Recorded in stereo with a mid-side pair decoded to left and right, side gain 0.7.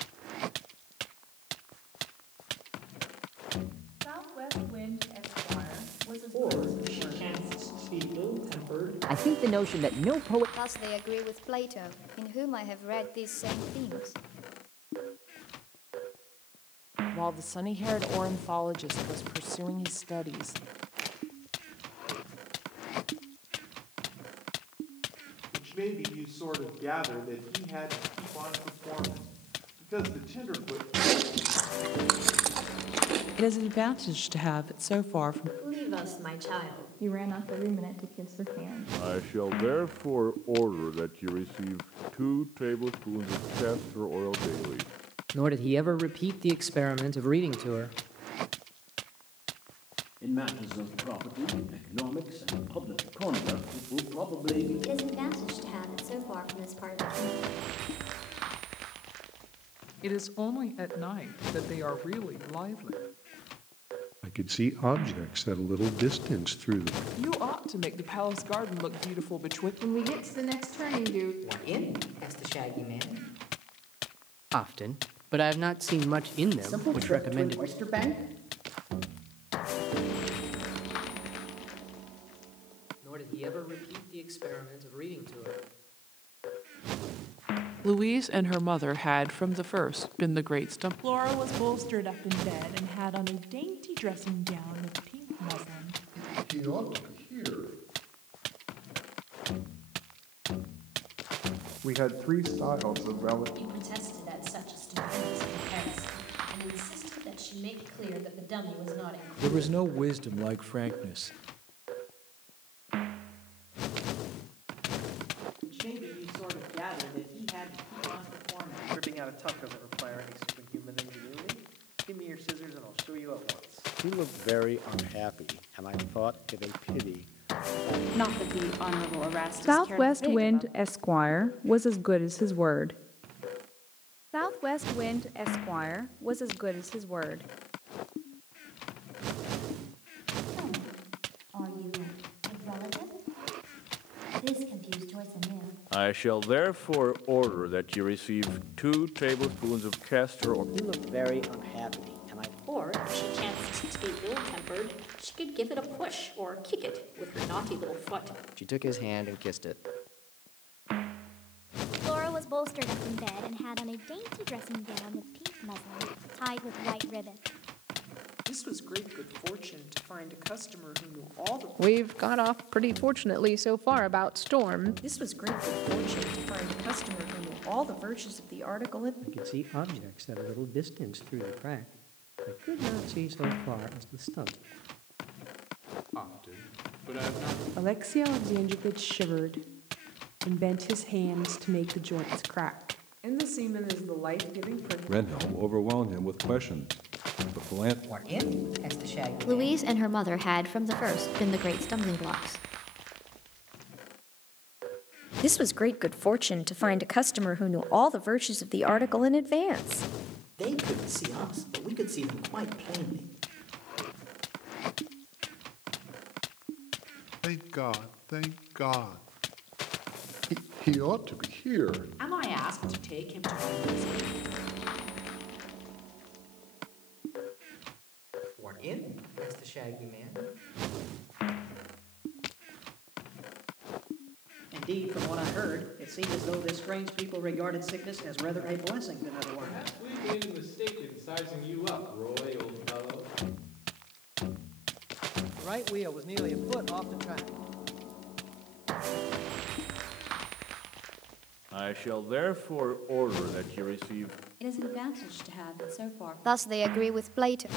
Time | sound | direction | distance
4.0 | a woman speaking | 35° right | 10 m
6.3 | a woman speaking | 60° right | 5.5 m
9.1 | a man speaking | 25° right | 0.5 m
10.6 | a woman speaking | 65° left | 1.5 m
17.1 | a woman speaking | 10° left | 1.4 m
21.0 | a finger snap | 40° right | 7.5 m
25.5 | a man speaking | straight ahead | 6 m
30.9 | chewing | 50° right | 2.5 m
33.4 | a woman speaking | 40° left | 1.5 m
35.6 | a woman speaking | 40° right | 8 m
37.0 | a woman speaking | 30° right | 3 m
39.0 | a man speaking | 20° right | 0.6 m
45.3 | a man speaking | 25° right | 0.8 m
50.2 | a man speaking | 10° left | 4 m
54.9 | a woman speaking | 35° left | 8 m
60.0 | a woman speaking | 30° left | 2 m
64.2 | a man speaking | 15° right | 1.3 m
67.2 | a woman speaking | 40° left | 2.5 m
69.8 | a woman speaking | 40° right | 3 m
71.4 | a man speaking | 60° left | 6 m
74.5 | a man speaking | 30° right | 0.8 m
76.6 | a man speaking | 45° right | 4 m
83.0 | a man speaking | 10° left | 6 m
87.8 | a woman speaking | 10° right | 0.7 m
91.0 | a woman speaking | 60° right | 2 m
96.2 | a man speaking | 45° right | 9 m
101.8 | a man speaking | 60° right | 1.7 m
103.6 | a woman speaking | 55° right | 10 m
109.4 | a man speaking | 40° right | 1.3 m
115.6 | a man speaking | 5° right | 5.5 m
119.0 | a man speaking | 45° right | 4.5 m
124.0 | a man speaking | 65° left | 0.7 m
128.1 | a woman speaking | 15° left | 4 m
129.7 | a woman speaking | 10° left | 0.6 m
134.3 | a woman speaking | 5° right | 1.0 m
140.6 | a woman speaking | 45° right | 10 m
145.9 | a man speaking | 50° left | 0.7 m
150.7 | a man speaking | 10° right | 2.5 m
152.7 | a woman speaking | 5° right | 5 m
158.6 | a man speaking | 65° left | 0.8 m
162.1 | a woman speaking | 5° left | 1.7 m
168.5 | a woman speaking | straight ahead | 4.5 m
171.8 | a woman speaking | 60° right | 0.5 m
175.0 | a woman speaking | 15° right | 3.5 m
179.2 | a man speaking | 60° right | 1.0 m
186.2 | a man speaking | straight ahead | 5.5 m
187.8 | a woman speaking | 55° right | 1.3 m
193.2 | a woman speaking | 60° right | 4 m
195.1 | a man speaking | 40° right | 1.1 m
198.1 | a man speaking | 10° right | 8 m
199.5 | a woman speaking | 10° left | 2.0 m
205.4 | a woman speaking | 20° left | 0.8 m
210.6 | a man speaking | 25° right | 5.5 m
217.4 | a man speaking | 70° left | 1.0 m
220.5 | a man speaking | 50° right | 1.4 m
222.2 | a woman speaking | 40° left | 6 m
228.6 | a man speaking | 60° right | 6 m
234.7 | a man speaking | 30° right | 4 m
239.6 | a man speaking | 60° left | 6.5 m
245.6 | a man speaking | 10° right | 2.5 m
251.7 | a man speaking | 45° right | 1.8 m
254.6 | a woman speaking | 45° left | 4.5 m
256.4 | a woman speaking | 25° right | 0.6 m